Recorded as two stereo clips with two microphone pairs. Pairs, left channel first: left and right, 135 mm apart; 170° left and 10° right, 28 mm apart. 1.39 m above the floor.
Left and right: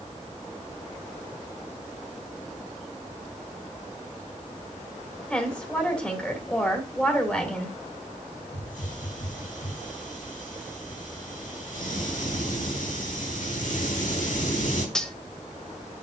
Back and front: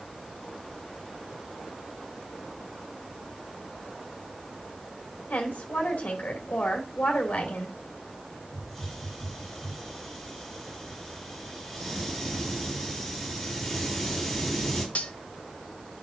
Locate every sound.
5.3 s a woman speaking: 170° left, 1.9 m
8.5 s a hiss: 85° left, 4 m
14.9 s cutlery clinking: 170° left, 0.9 m